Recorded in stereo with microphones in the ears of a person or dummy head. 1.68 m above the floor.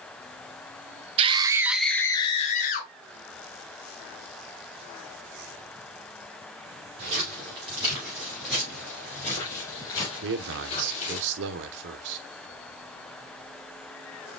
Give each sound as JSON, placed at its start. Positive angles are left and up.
{"t": 1.2, "sound": "a scream", "side_deg": -30, "distance_m": 0.7}
{"t": 7.0, "sound": "footsteps", "side_deg": -20, "distance_m": 1.7}
{"t": 10.2, "sound": "a man speaking", "side_deg": -60, "distance_m": 1.0}